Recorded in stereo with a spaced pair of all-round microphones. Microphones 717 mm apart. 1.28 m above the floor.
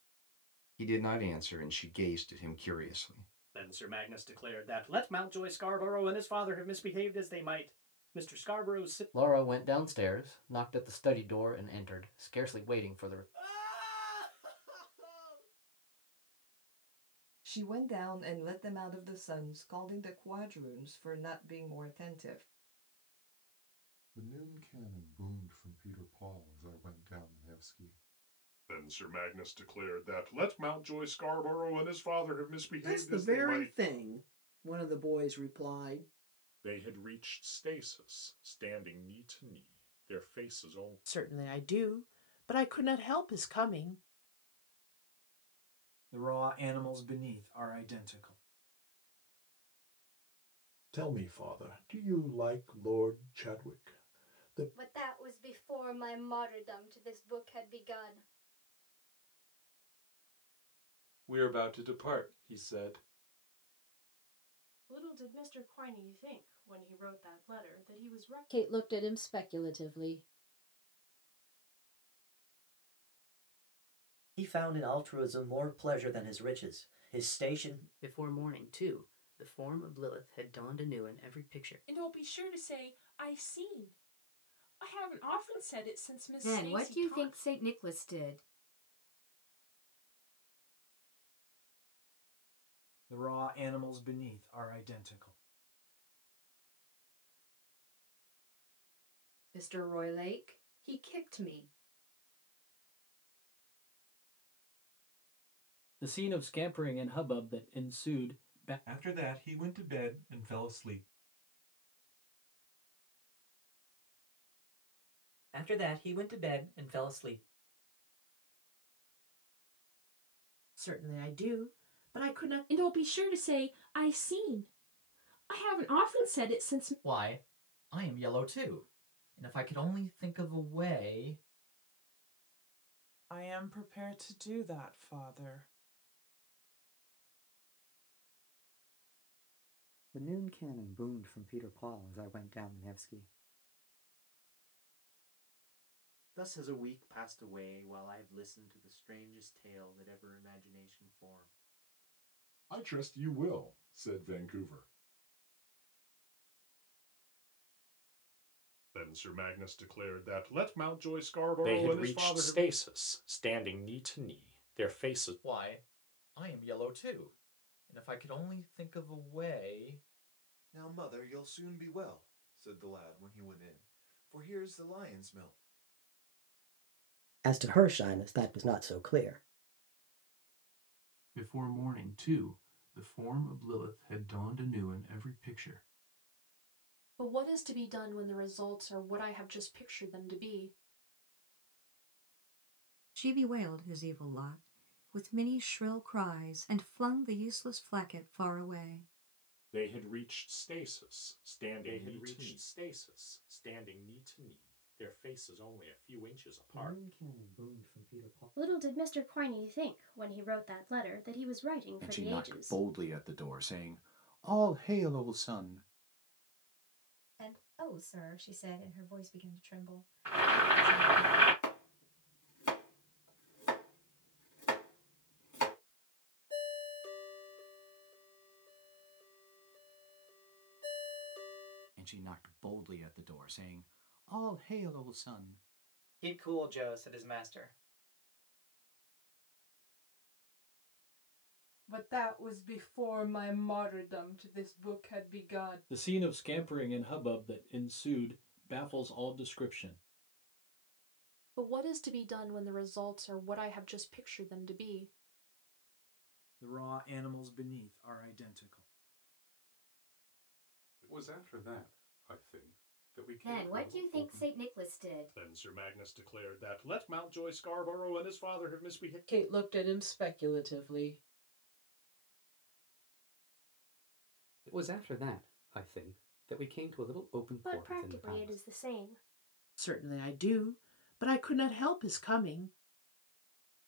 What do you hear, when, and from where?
0.8 s a man speaking: 30° left (ahead or behind), 0.8 m
3.5 s a man speaking: 5° right (ahead or behind), 1.4 m
9.1 s a man speaking: 35° left (ahead or behind), 0.8 m
13.3 s crying: 25° right (ahead or behind), 1.0 m
17.4 s a woman speaking: 35° right (ahead or behind), 0.6 m
24.1 s a man speaking: 15° right (ahead or behind), 1.6 m
28.7 s a man speaking: centre (ahead or behind), 1.5 m
32.8 s a woman speaking: 15° right (ahead or behind), 1.1 m
36.6 s a man speaking: 20° right (ahead or behind), 0.9 m
41.1 s a woman speaking: 55° left (ahead or behind), 0.6 m
46.1 s a man speaking: 35° right (ahead or behind), 1.5 m
50.9 s a man speaking: 5° right (ahead or behind), 1.2 m
54.8 s a woman speaking: 50° right (ahead or behind), 1.8 m
61.3 s a man speaking: 40° right (ahead or behind), 1.4 m
64.9 s a woman speaking: 60° right (ahead or behind), 1.8 m
68.5 s a woman speaking: 5° left (ahead or behind), 0.7 m
74.4 s a man speaking: 45° right (ahead or behind), 1.2 m
78.0 s a man speaking: 65° left (ahead or behind), 0.8 m
81.9 s a woman speaking: 40° left (ahead or behind), 1.0 m
86.4 s a woman speaking: 25° left (ahead or behind), 0.6 m
93.1 s a man speaking: 40° left (ahead or behind), 0.8 m
99.5 s a woman speaking: 55° right (ahead or behind), 1.5 m
106.0 s a man speaking: 5° left (ahead or behind), 0.8 m
108.9 s a man speaking: 50° right (ahead or behind), 2 m
115.5 s a man speaking: 50° right (ahead or behind), 1.7 m
120.8 s a woman speaking: 25° right (ahead or behind), 1.6 m
122.7 s a woman speaking: 20° right (ahead or behind), 0.5 m
127.0 s a man speaking: 25° right (ahead or behind), 1.8 m
133.3 s a woman speaking: centre (ahead or behind), 0.8 m
140.1 s a man speaking: 5° left (ahead or behind), 0.6 m
146.4 s a man speaking: 15° right (ahead or behind), 1.4 m
152.7 s a man speaking: 25° right (ahead or behind), 1.5 m
158.9 s a man speaking: 80° right, 0.9 m
161.6 s a man speaking: centre (ahead or behind), 1.0 m
165.4 s a man speaking: 80° left, 0.9 m
170.7 s a man speaking: 50° right (ahead or behind), 1.6 m
177.4 s a man speaking: 70° right (ahead or behind), 0.6 m
181.3 s a man speaking: 30° right (ahead or behind), 1.9 m
187.2 s a woman speaking: 40° right (ahead or behind), 1.6 m
193.2 s a woman speaking: 25° right (ahead or behind), 0.6 m
199.7 s a man speaking: 15° left (ahead or behind), 1.4 m
201.8 s a man speaking: 5° left (ahead or behind), 1.8 m
206.7 s a man speaking: 30° right (ahead or behind), 1.7 m
208.6 s a woman speaking: 15° right (ahead or behind), 1.1 m
212.0 s a man speaking: 5° right (ahead or behind), 0.6 m
217.4 s a woman speaking: 35° right (ahead or behind), 1.8 m
220.2 s boiling: 45° right (ahead or behind), 2.0 m
221.6 s chopping: 25° left (ahead or behind), 1.0 m
226.5 s a ringtone: 25° right (ahead or behind), 1.5 m
232.0 s a man speaking: 30° right (ahead or behind), 0.5 m
236.2 s a man speaking: 55° right (ahead or behind), 1.4 m
241.9 s a woman speaking: 35° left (ahead or behind), 0.9 m
245.9 s a man speaking: 10° left (ahead or behind), 0.8 m
251.6 s a woman speaking: 80° right, 0.8 m
256.6 s a man speaking: 20° left (ahead or behind), 0.5 m
261.0 s a man speaking: 45° right (ahead or behind), 1.7 m
263.4 s a woman speaking: 60° right (ahead or behind), 1.9 m
265.4 s a man speaking: 10° left (ahead or behind), 1.0 m
269.3 s a woman speaking: 45° right (ahead or behind), 1.1 m
274.7 s a man speaking: 10° right (ahead or behind), 0.9 m
277.6 s a woman speaking: centre (ahead or behind), 1.4 m
279.8 s a woman speaking: 20° left (ahead or behind), 0.6 m